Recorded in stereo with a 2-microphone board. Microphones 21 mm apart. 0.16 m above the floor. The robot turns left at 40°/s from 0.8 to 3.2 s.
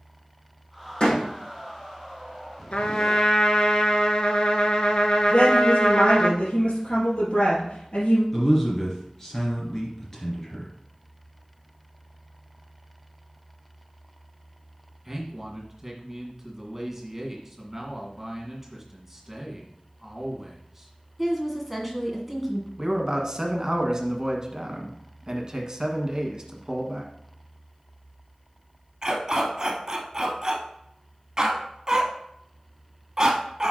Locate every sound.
1.0 s a door slam: 35° left (ahead or behind), 4 m; by 1.2 s 45° left (ahead or behind), 4 m
2.7 s a trumpet: 60° left (ahead or behind), 0.7 m; by 6.3 s 45° left (ahead or behind), 0.7 m
5.3 s a woman speaking: 65° left (ahead or behind), 3.5 m
8.3 s a man speaking: 20° left (ahead or behind), 3 m
15.1 s a man speaking: 20° right (ahead or behind), 1.5 m
21.2 s a woman speaking: 5° right (ahead or behind), 1.7 m
22.8 s a man speaking: 30° right (ahead or behind), 1.3 m
29.0 s a dog barking: 30° right (ahead or behind), 1.6 m